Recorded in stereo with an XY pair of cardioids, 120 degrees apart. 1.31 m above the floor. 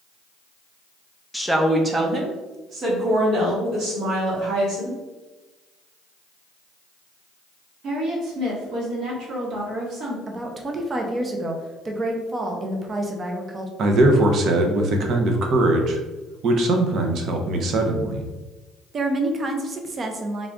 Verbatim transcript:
"Shall we tell him?" said Coronel with a smile at Hyacinth. Harriet Smith was the natural daughter of some. About twenty-five years ago, the great fall in the price of agriculture. I therefore said with a kind of courage, which sometimes helped me suddenly. There are many kinds of success in life.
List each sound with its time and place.
1.3 s a woman speaking: straight ahead, 0.6 m; by 5.0 s 60° right, 2.5 m
7.8 s a woman speaking: 60° right, 1.6 m
10.3 s a woman speaking: 30° right, 0.6 m
13.8 s a man speaking: 55° right, 0.7 m
18.9 s a woman speaking: 35° right, 0.6 m